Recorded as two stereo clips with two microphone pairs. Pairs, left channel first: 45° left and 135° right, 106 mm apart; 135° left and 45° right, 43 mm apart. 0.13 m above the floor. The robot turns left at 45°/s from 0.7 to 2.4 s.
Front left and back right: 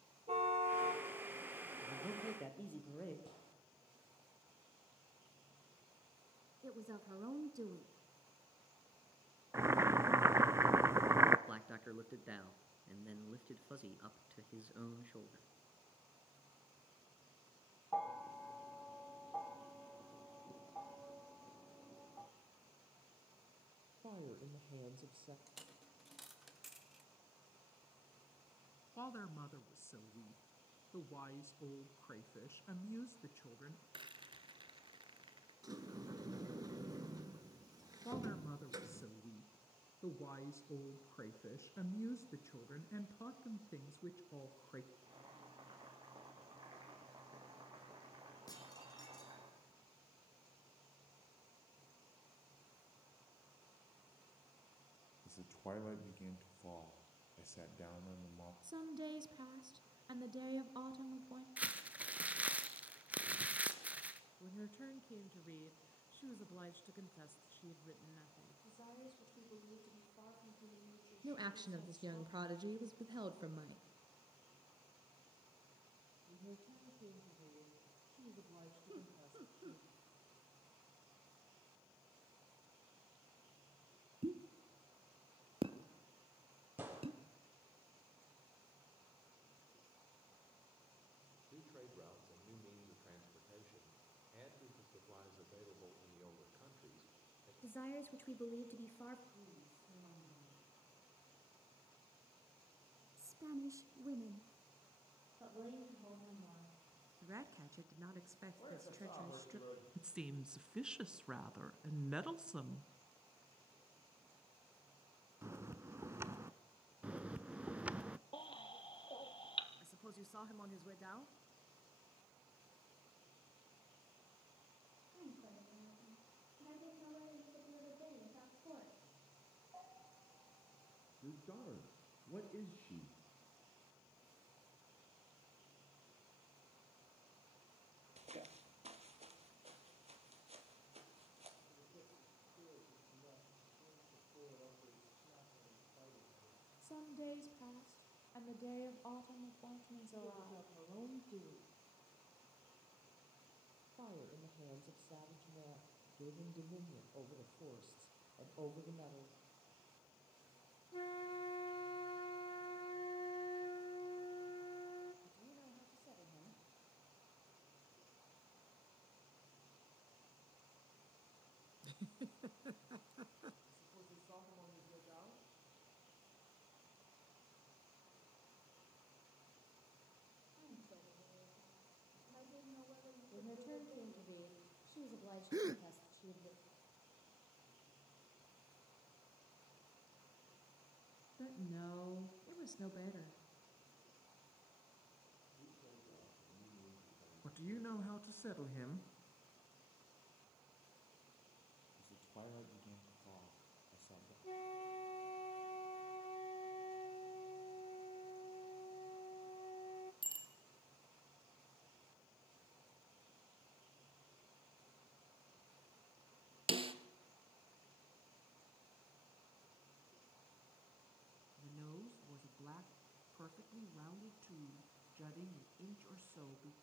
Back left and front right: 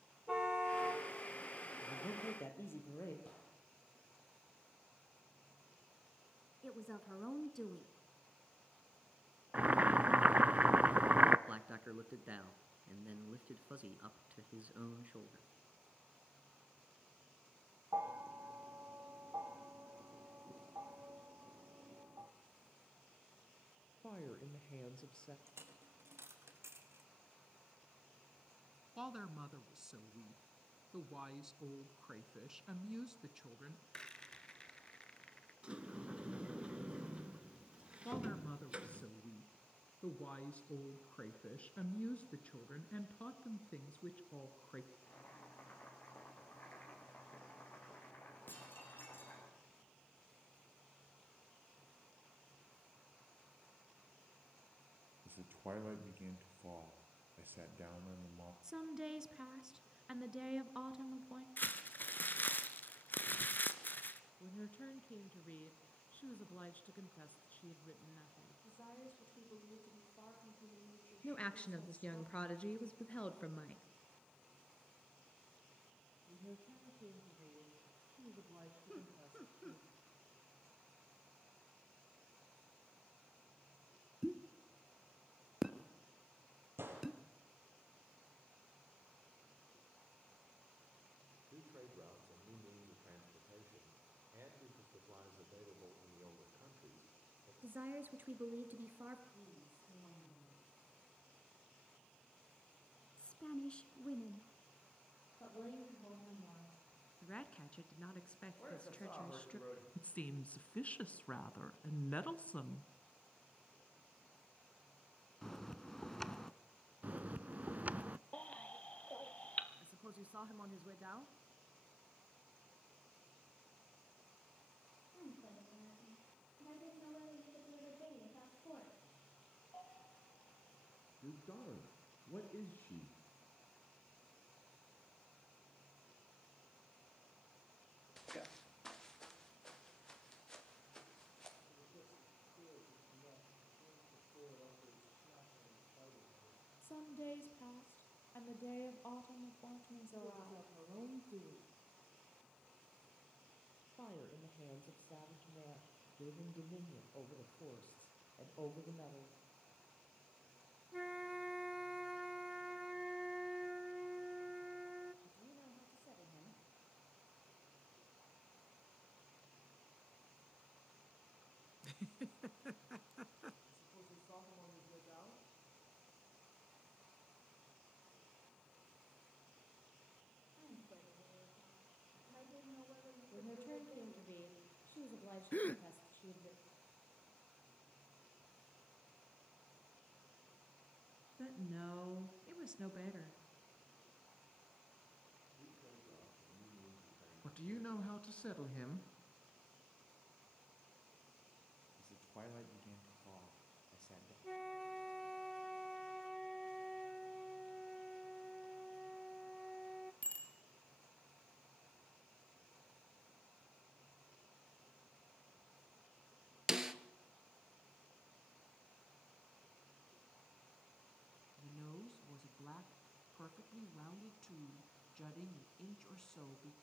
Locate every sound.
0.3 s a car horn: 120° right, 8.5 m; by 1.1 s 135° right, 8.5 m
1.8 s a man speaking: 145° left, 3.5 m; by 3.1 s 120° left, 3.5 m
3.2 s a gunshot: 75° left, 5.5 m
6.6 s a woman speaking: 145° right, 1.3 m
9.5 s boiling: 80° right, 0.7 m
11.5 s a man speaking: 65° right, 1.6 m
17.9 s a bell: 35° right, 2 m
24.0 s a woman speaking: 160° right, 2 m
25.5 s a dropped coin: 45° right, 3 m
29.0 s a woman speaking: 15° left, 1.2 m
33.9 s a rattle: 155° right, 1.5 m
35.6 s a sliding door: 95° right, 1.5 m
38.0 s a woman speaking: 95° left, 1.7 m
44.9 s boiling: 175° left, 8.5 m
48.5 s dishes clattering: 100° left, 5.5 m
55.2 s a man speaking: 15° right, 3 m
58.6 s a woman speaking: 110° right, 1.8 m
61.6 s crumpling: 155° left, 1.7 m
64.4 s a woman speaking: 105° left, 1.4 m
68.6 s a woman speaking: 90° left, 8 m
71.2 s a woman speaking: 170° right, 2 m
76.3 s a woman speaking: 105° right, 6 m
78.9 s laughter: 150° right, 1.6 m
84.2 s a pop: 125° right, 1.6 m
86.8 s a gunshot: 65° right, 5 m
91.5 s a man speaking: 55° right, 5.5 m
97.6 s a woman speaking: 20° right, 2 m
99.3 s a woman speaking: 170° left, 9.5 m
103.2 s a woman speaking: 175° right, 1.4 m
105.4 s a woman speaking: 155° left, 8.5 m
107.2 s a woman speaking: 175° right, 1.7 m
108.6 s a man speaking: 85° left, 9.5 m
110.0 s a woman speaking: 150° left, 1.2 m
115.4 s a bell: 150° right, 1.0 m
117.0 s a bell: 65° right, 0.6 m
118.3 s a baby crying: 80° left, 1.5 m
119.8 s a woman speaking: 40° right, 1.2 m
125.1 s a woman speaking: 165° left, 9 m
129.7 s a bell: 145° left, 8 m
131.2 s a man speaking: 115° left, 2.5 m
138.2 s footsteps: 140° right, 1.4 m; by 141.6 s 155° right, 6 m
141.7 s a man speaking: 150° left, 8.5 m
146.8 s a woman speaking: 110° left, 3.5 m
150.2 s a woman speaking: 35° right, 5 m
154.0 s a woman speaking: 175° right, 3.5 m
160.9 s a flute: 30° left, 0.9 m
165.2 s a man speaking: 105° left, 5 m
171.8 s a giggle: 125° right, 0.6 m
173.7 s a woman speaking: 160° left, 7.5 m
180.6 s a woman speaking: 90° right, 7 m
183.3 s a woman speaking: 105° left, 4 m
185.5 s a gasp: straight behind, 0.5 m
191.4 s a woman speaking: 15° left, 2.5 m
195.6 s a man speaking: 50° left, 8.5 m
197.4 s a man speaking: 95° left, 1.7 m
202.0 s a man speaking: 65° left, 3 m
204.4 s a flute: 50° left, 0.7 m
210.2 s a bicycle bell: 85° left, 3 m
216.7 s a snare drum: 120° right, 1.6 m
221.6 s a woman speaking: 165° right, 1.6 m